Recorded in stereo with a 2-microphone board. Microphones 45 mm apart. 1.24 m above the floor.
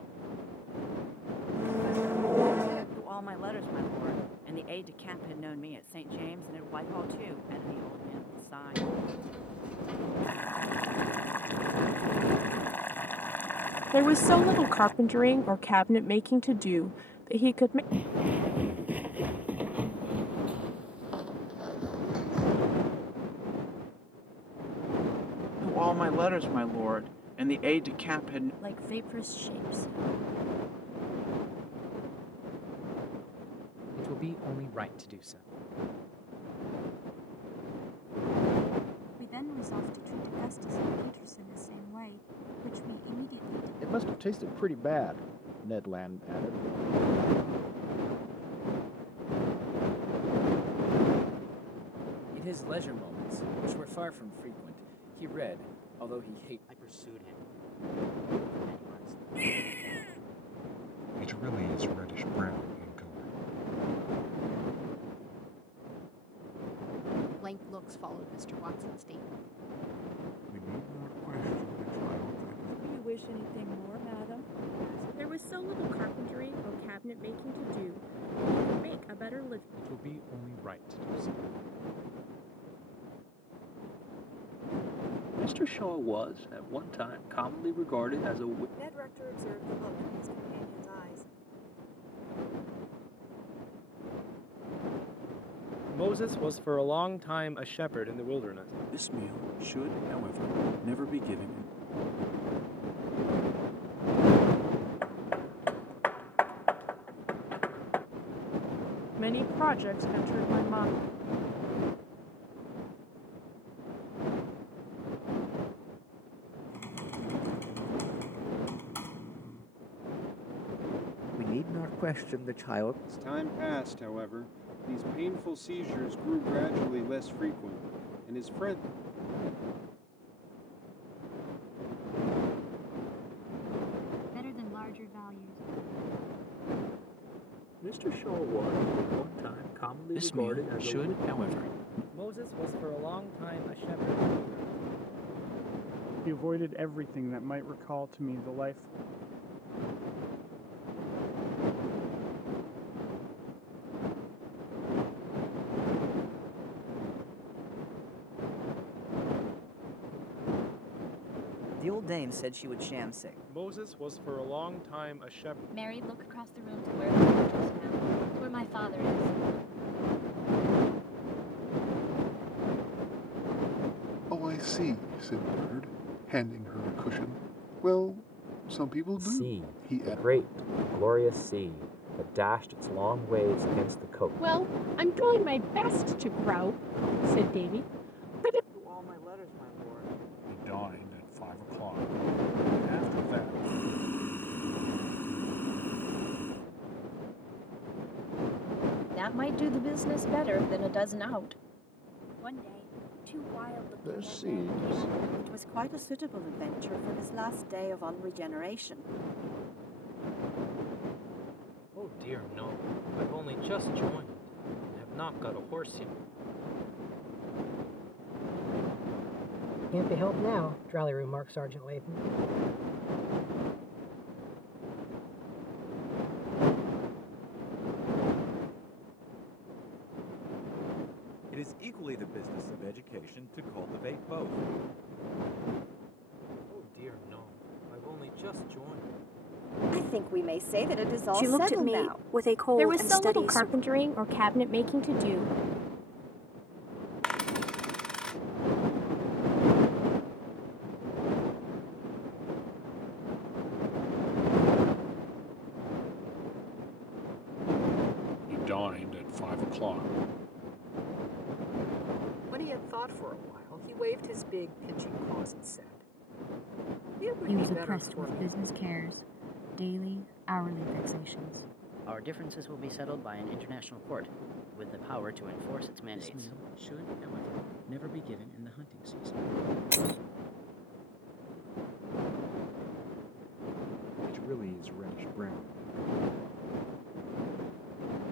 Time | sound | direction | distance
1.6 | a microwave | 65° right (ahead or behind) | ?
3.0 | a woman speaking | 40° left (ahead or behind) | ?
8.8 | a sliding door | 30° right (ahead or behind) | ?
10.2 | boiling | 45° left (ahead or behind) | ?
13.9 | a woman speaking | 75° left (ahead or behind) | ?
17.9 | footsteps | 35° right (ahead or behind) | ?
25.6 | a woman speaking | 30° right (ahead or behind) | ?
28.6 | a woman speaking | 60° left (ahead or behind) | ?
34.0 | a man speaking | 15° right (ahead or behind) | ?
39.2 | a woman speaking | 90° left | ?
43.8 | a man speaking | 20° left (ahead or behind) | ?
52.3 | a man speaking | 65° right (ahead or behind) | ?
56.7 | a man speaking | 20° right (ahead or behind) | ?
59.4 | a baby crying | 50° left (ahead or behind) | ?
61.2 | a man speaking | 25° left (ahead or behind) | ?
67.4 | a woman speaking | 10° right (ahead or behind) | ?
70.5 | a man speaking | 65° left (ahead or behind) | ?
72.8 | a woman speaking | 60° left (ahead or behind) | ?
75.2 | a woman speaking | 55° right (ahead or behind) | ?
79.8 | a man speaking | 20° right (ahead or behind) | ?
85.4 | a man speaking | 30° left (ahead or behind) | ?
88.8 | a woman speaking | 65° left (ahead or behind) | ?
95.9 | a man speaking | 30° left (ahead or behind) | ?
98.9 | a man speaking | 75° right (ahead or behind) | ?
105.0 | hammering | 45° left (ahead or behind) | ?
109.2 | a woman speaking | 80° left | ?
116.7 | typing on a keyboard | 60° left (ahead or behind) | ?
121.4 | a man speaking | 80° left | ?
123.0 | a man speaking | centre (ahead or behind) | ?
134.3 | a woman speaking | 30° left (ahead or behind) | ?
137.8 | a man speaking | 65° left (ahead or behind) | ?
140.2 | a man speaking | 30° left (ahead or behind) | ?
142.1 | a man speaking | 50° left (ahead or behind) | ?
146.2 | a man speaking | 85° right | ?
161.8 | a man speaking | 65° right (ahead or behind) | ?
163.5 | a man speaking | 25° right (ahead or behind) | ?
165.7 | a woman speaking | 15° left (ahead or behind) | ?
174.3 | a man speaking | 20° left (ahead or behind) | ?
179.2 | a man speaking | 60° right (ahead or behind) | ?
184.4 | a woman speaking | 65° right (ahead or behind) | ?
188.7 | a woman speaking | 75° right (ahead or behind) | ?
190.5 | a man speaking | 85° left | ?
193.6 | boiling | 50° left (ahead or behind) | ?
199.2 | a woman speaking | 30° left (ahead or behind) | ?
202.4 | a woman speaking | 40° left (ahead or behind) | ?
204.0 | a man speaking | 25° right (ahead or behind) | ?
205.4 | a woman speaking | 55° right (ahead or behind) | ?
211.9 | a man speaking | 40° left (ahead or behind) | ?
219.9 | a man speaking | 35° left (ahead or behind) | ?
231.5 | a man speaking | 70° left (ahead or behind) | ?
236.7 | a man speaking | 65° right (ahead or behind) | ?
239.9 | a woman speaking | 55° right (ahead or behind) | ?
241.3 | a woman speaking | 75° right (ahead or behind) | ?
242.8 | a woman speaking | 60° right (ahead or behind) | ?
247.2 | a dropped coin | 20° left (ahead or behind) | ?
258.5 | a man speaking | 5° right (ahead or behind) | ?
262.5 | a woman speaking | 70° right (ahead or behind) | ?
267.5 | a woman speaking | 50° right (ahead or behind) | ?
272.1 | a man speaking | 35° right (ahead or behind) | ?
276.1 | a man speaking | 15° left (ahead or behind) | ?
279.9 | breaking glass | 75° right (ahead or behind) | ?
284.2 | a man speaking | 55° left (ahead or behind) | ?